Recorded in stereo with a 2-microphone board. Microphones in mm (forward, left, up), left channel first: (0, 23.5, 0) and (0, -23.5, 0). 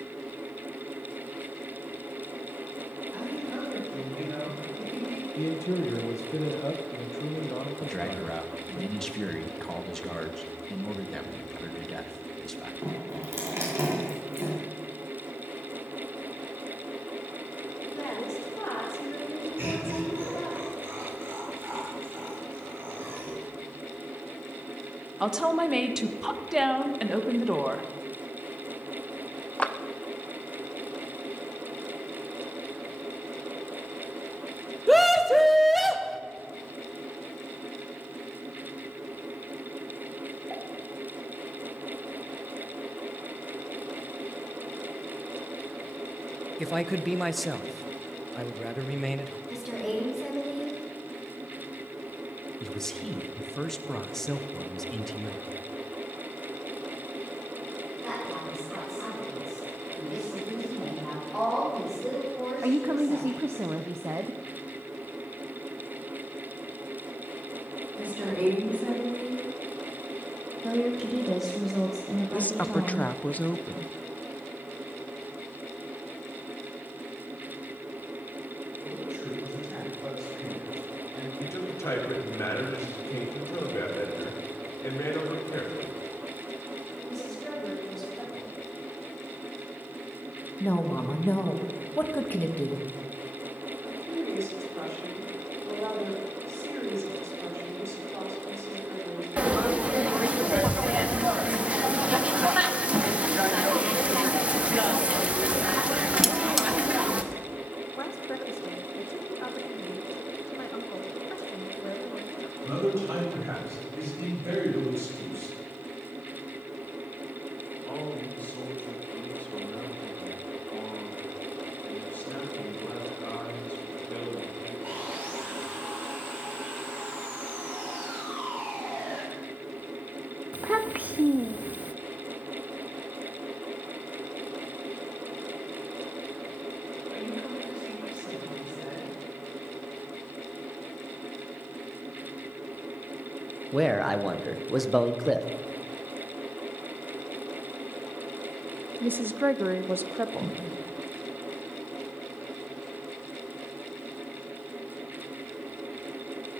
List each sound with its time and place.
3.1 s a man speaking: 45° right (ahead or behind), 7.5 m; by 5.3 s 65° right (ahead or behind), 9.5 m
5.4 s a man speaking: 75° left (ahead or behind), 1.2 m
7.8 s a man speaking: 10° left (ahead or behind), 1.6 m
12.8 s dripping: 75° right (ahead or behind), 4.5 m
17.9 s a woman speaking: 90° left, 5 m
19.6 s laughter: 50° right (ahead or behind), 6 m
25.2 s a woman speaking: 15° right (ahead or behind), 1.5 m
29.6 s a clap: 30° left (ahead or behind), 0.9 m
34.9 s a scream: centre (ahead or behind), 1.4 m
40.5 s a pop: 5° left (ahead or behind), 4 m
46.6 s a man speaking: centre (ahead or behind), 0.8 m
49.5 s a woman speaking: 10° right (ahead or behind), 4.5 m
52.6 s a man speaking: 10° left (ahead or behind), 1.0 m
58.0 s a woman speaking: centre (ahead or behind), 6.5 m
62.6 s a woman speaking: 60° right (ahead or behind), 0.8 m
68.0 s a woman speaking: 35° right (ahead or behind), 4 m
70.6 s a woman speaking: 5° right (ahead or behind), 1.8 m
72.3 s a woman speaking: 35° left (ahead or behind), 0.6 m
78.8 s a man speaking: 20° right (ahead or behind), 6.5 m
81.4 s a man speaking: 85° left, 4.5 m
87.0 s a woman speaking: 5° left (ahead or behind), 7 m
90.6 s a woman speaking: 45° left (ahead or behind), 2 m
93.8 s a woman speaking: 80° right, 5 m
99.4 s frying: 30° right (ahead or behind), 1.0 m
106.2 s cutlery clinking: 5° right (ahead or behind), 1.2 m
108.0 s a woman speaking: 65° left (ahead or behind), 1.6 m
112.6 s a man speaking: 75° right (ahead or behind), 7.5 m
117.8 s a man speaking: 45° left (ahead or behind), 3 m
124.8 s sawing: 35° right (ahead or behind), 7 m
130.5 s a child speaking: 35° right (ahead or behind), 0.5 m
137.1 s a woman speaking: 30° right (ahead or behind), 5.5 m
143.7 s a man speaking: centre (ahead or behind), 1.1 m
149.0 s a woman speaking: 45° right (ahead or behind), 0.7 m
150.3 s a thud: 45° right (ahead or behind), 3.5 m